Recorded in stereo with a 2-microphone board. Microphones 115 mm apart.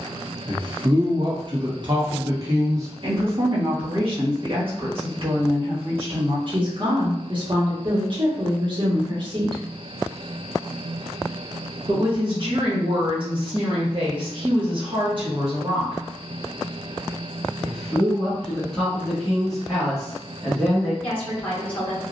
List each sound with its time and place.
0.5 s a man speaking: 45° right (ahead or behind), 0.9 m; by 2.9 s 30° right (ahead or behind), 1.6 m
3.0 s a woman speaking: 50° right (ahead or behind), 1.4 m
6.5 s a woman speaking: 45° right (ahead or behind), 1.3 m
11.9 s a woman speaking: 45° right (ahead or behind), 1.4 m
17.6 s a man speaking: centre (ahead or behind), 1.4 m
21.0 s a woman speaking: 15° left (ahead or behind), 1.9 m